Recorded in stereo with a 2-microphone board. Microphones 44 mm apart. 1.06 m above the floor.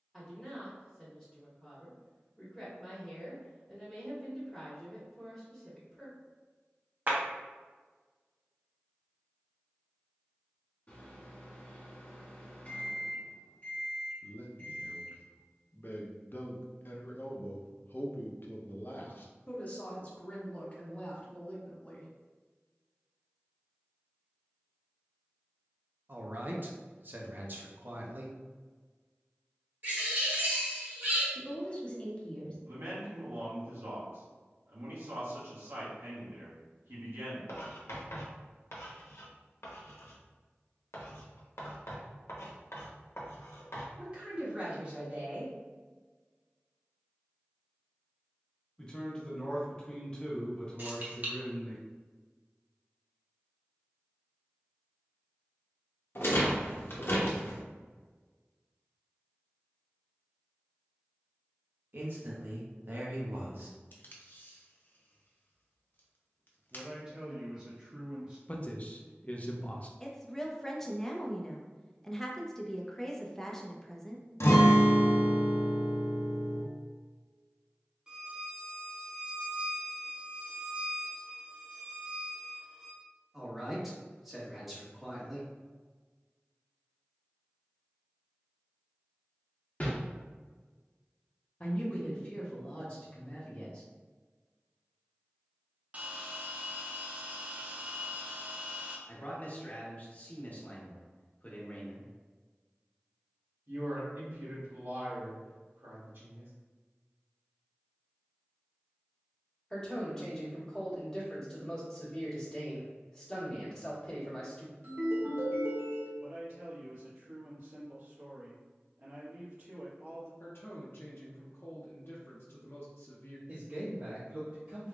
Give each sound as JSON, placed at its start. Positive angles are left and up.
{"t": 0.1, "sound": "a woman speaking", "side_deg": 0, "distance_m": 1.1}
{"t": 7.1, "sound": "a clap", "side_deg": -45, "distance_m": 1.0}
{"t": 10.9, "sound": "a microwave", "side_deg": 35, "distance_m": 1.7}
{"t": 14.2, "sound": "a man speaking", "side_deg": 50, "distance_m": 0.7}
{"t": 19.5, "sound": "a woman speaking", "side_deg": 35, "distance_m": 1.0}
{"t": 26.1, "sound": "a man speaking", "side_deg": -50, "distance_m": 0.7}
{"t": 29.8, "sound": "a bird", "side_deg": -50, "distance_m": 1.8}
{"t": 31.4, "sound": "a woman speaking", "side_deg": 25, "distance_m": 1.1}
{"t": 32.7, "sound": "a man speaking", "side_deg": -75, "distance_m": 1.7}
{"t": 37.5, "sound": "writing", "side_deg": 80, "distance_m": 0.9}
{"t": 44.0, "sound": "a woman speaking", "side_deg": -30, "distance_m": 1.7}
{"t": 48.8, "sound": "a man speaking", "side_deg": 20, "distance_m": 1.2}
{"t": 50.8, "sound": "keys jangling", "side_deg": -45, "distance_m": 0.8}
{"t": 56.1, "sound": "a rattle", "side_deg": 60, "distance_m": 0.8}
{"t": 61.9, "sound": "a man speaking", "side_deg": -55, "distance_m": 1.1}
{"t": 63.9, "sound": "tape being pulled", "side_deg": 45, "distance_m": 0.6}
{"t": 66.7, "sound": "a man speaking", "side_deg": -20, "distance_m": 0.5}
{"t": 68.5, "sound": "a man speaking", "side_deg": 30, "distance_m": 0.6}
{"t": 70.0, "sound": "a woman speaking", "side_deg": 10, "distance_m": 0.7}
{"t": 74.4, "sound": "a guitar", "side_deg": 75, "distance_m": 0.6}
{"t": 78.1, "sound": "a violin", "side_deg": -20, "distance_m": 0.8}
{"t": 83.3, "sound": "a man speaking", "side_deg": -5, "distance_m": 1.5}
{"t": 89.8, "sound": "a whoosh", "side_deg": 30, "distance_m": 0.9}
{"t": 91.6, "sound": "a man speaking", "side_deg": 25, "distance_m": 0.8}
{"t": 95.9, "sound": "a bell", "side_deg": -35, "distance_m": 0.5}
{"t": 99.1, "sound": "a man speaking", "side_deg": 40, "distance_m": 1.0}
{"t": 103.7, "sound": "a man speaking", "side_deg": -60, "distance_m": 2.0}
{"t": 109.7, "sound": "a man speaking", "side_deg": 10, "distance_m": 1.7}
{"t": 114.8, "sound": "a ringtone", "side_deg": -70, "distance_m": 1.3}
{"t": 116.2, "sound": "a man speaking", "side_deg": -65, "distance_m": 1.2}
{"t": 120.4, "sound": "a man speaking", "side_deg": 60, "distance_m": 0.7}
{"t": 123.5, "sound": "a man speaking", "side_deg": -35, "distance_m": 1.7}